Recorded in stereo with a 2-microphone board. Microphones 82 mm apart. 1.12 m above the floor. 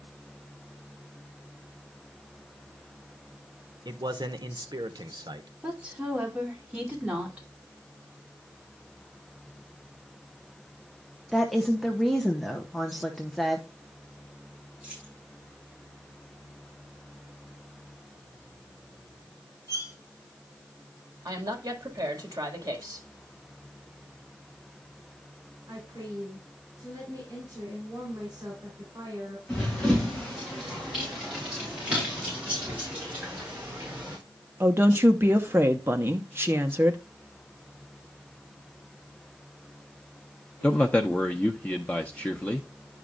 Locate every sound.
3.9 s a man speaking: 65° right (ahead or behind), 0.8 m
5.6 s a woman speaking: 15° right (ahead or behind), 2.5 m
11.3 s a woman speaking: centre (ahead or behind), 0.8 m
14.8 s a dropped coin: 15° right (ahead or behind), 5.5 m
19.7 s cutlery clinking: 45° left (ahead or behind), 2.5 m
21.2 s a woman speaking: 50° right (ahead or behind), 1.8 m
25.7 s a woman speaking: 50° right (ahead or behind), 4 m
29.5 s running footsteps: 5° left (ahead or behind), 3.5 m; by 34.2 s 25° right (ahead or behind), 7 m
34.6 s a woman speaking: 30° right (ahead or behind), 0.8 m
40.6 s a man speaking: 20° left (ahead or behind), 0.5 m